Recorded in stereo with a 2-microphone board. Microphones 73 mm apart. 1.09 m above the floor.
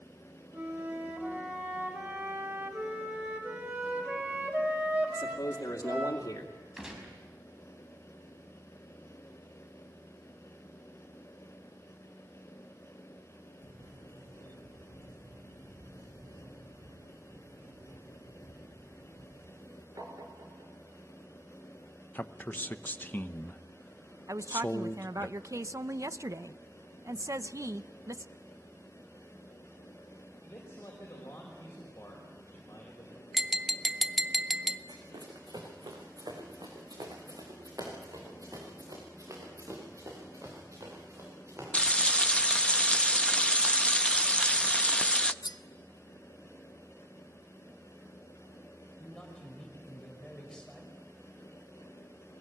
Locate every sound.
0.5 s a flute: 20° right (ahead or behind), 5 m
5.1 s a man speaking: 55° left (ahead or behind), 2.5 m
6.8 s a gunshot: 5° right (ahead or behind), 6.5 m
13.6 s a camera shutter: 70° right (ahead or behind), 3 m
20.0 s tapping: 55° right (ahead or behind), 3 m
22.1 s a man speaking: 25° left (ahead or behind), 0.8 m
24.3 s a woman speaking: 45° right (ahead or behind), 0.6 m
30.4 s a man speaking: 35° left (ahead or behind), 5 m
33.3 s tapping: centre (ahead or behind), 0.7 m
34.9 s running footsteps: 70° right (ahead or behind), 6 m; by 41.6 s 40° right (ahead or behind), 10.5 m
41.7 s frying: 15° left (ahead or behind), 0.5 m
45.4 s cutlery clinking: 70° left (ahead or behind), 0.7 m
49.0 s a man speaking: 10° left (ahead or behind), 5 m